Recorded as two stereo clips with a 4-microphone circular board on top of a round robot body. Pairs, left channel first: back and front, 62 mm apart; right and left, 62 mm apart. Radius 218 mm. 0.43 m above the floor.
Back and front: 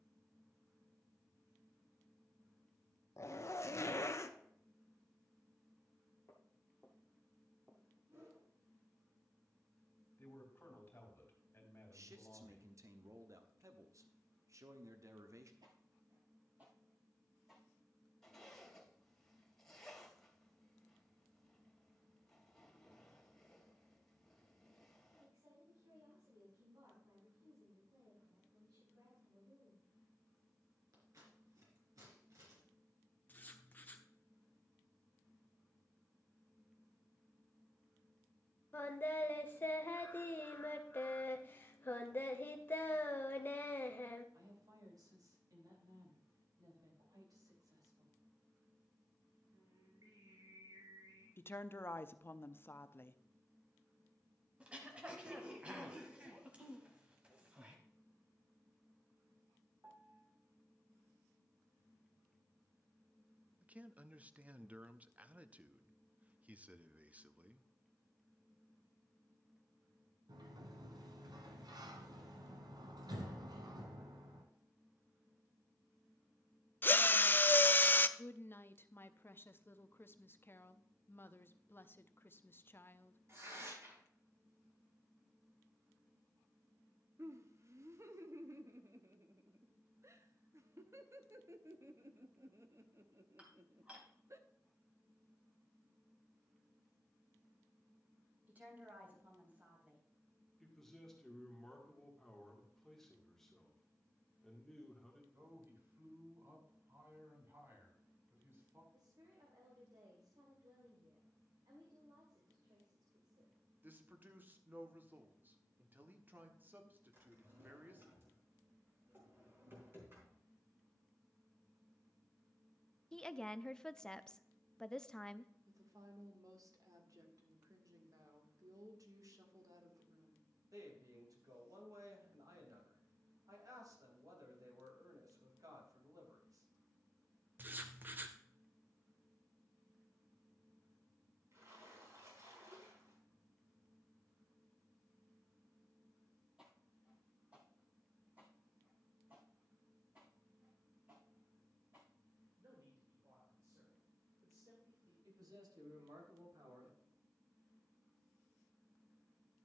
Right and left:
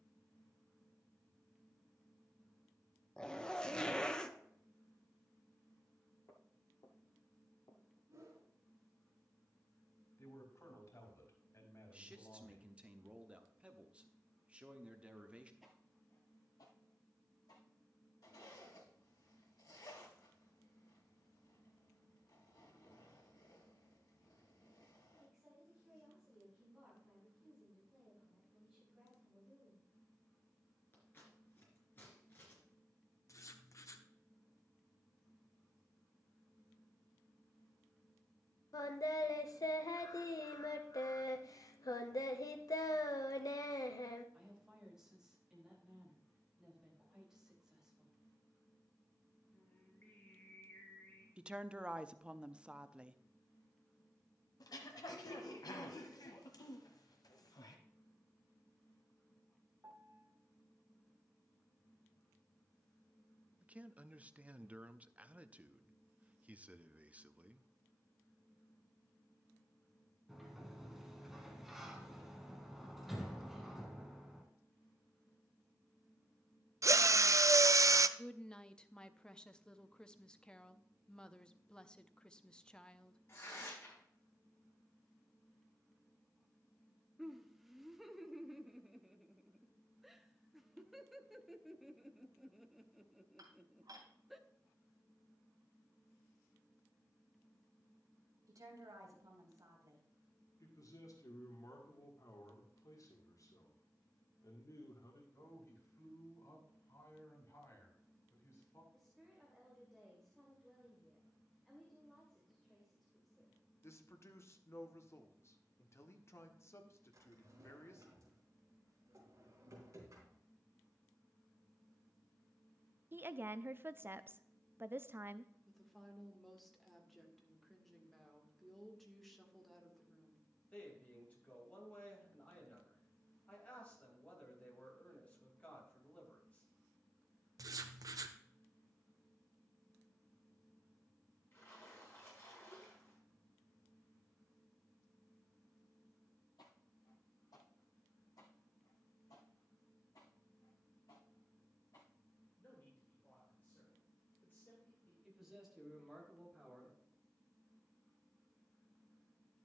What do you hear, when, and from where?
3.2 s a zipper: 165° right, 1.1 m
6.3 s footsteps: 135° right, 0.5 m; by 8.0 s 70° right, 1.6 m
8.1 s a whoosh: 50° left, 4.5 m
10.2 s a man speaking: 125° right, 3 m
11.9 s a man speaking: 20° left, 1.2 m
15.6 s footsteps: straight ahead, 0.9 m; by 17.6 s 85° right, 2.5 m
18.2 s a zipper: 95° right, 3 m
25.2 s a woman speaking: 10° left, 6 m
30.9 s scissors: 30° right, 3.5 m
33.3 s writing: 120° right, 1.2 m
38.7 s singing: 120° right, 0.5 m
44.3 s a woman speaking: 10° left, 4 m
49.5 s singing: 30° right, 2.5 m
51.4 s a woman speaking: 155° left, 0.8 m
54.6 s throat clearing: 70° right, 1.2 m
59.8 s a piano: 45° left, 1.6 m
63.6 s a man speaking: 45° left, 0.8 m
70.3 s a sliding door: straight ahead, 0.9 m
76.8 s a drill: 125° left, 0.6 m
78.2 s a woman speaking: 160° right, 0.9 m
83.3 s tearing paper: 40° right, 4.5 m
87.2 s laughter: 5° left, 1.3 m
93.4 s dishes clattering: 70° left, 3 m
98.5 s a woman speaking: 65° left, 3.5 m
100.6 s a man speaking: 95° right, 2 m
105.3 s a man speaking: 50° right, 4.5 m
108.9 s a woman speaking: 5° right, 2 m
113.8 s a man speaking: 55° right, 1.7 m
117.1 s a drawer: 50° left, 4 m
123.1 s a woman speaking: 110° left, 0.8 m
125.7 s a woman speaking: 5° right, 2.5 m
130.7 s a man speaking: 25° right, 3.5 m
137.6 s writing: 60° left, 0.6 m
141.5 s a splash: 35° right, 5 m
146.6 s footsteps: 80° right, 1.2 m; by 152.1 s 55° right, 4 m
152.6 s a man speaking: 30° right, 3 m
155.2 s a man speaking: 5° left, 4.5 m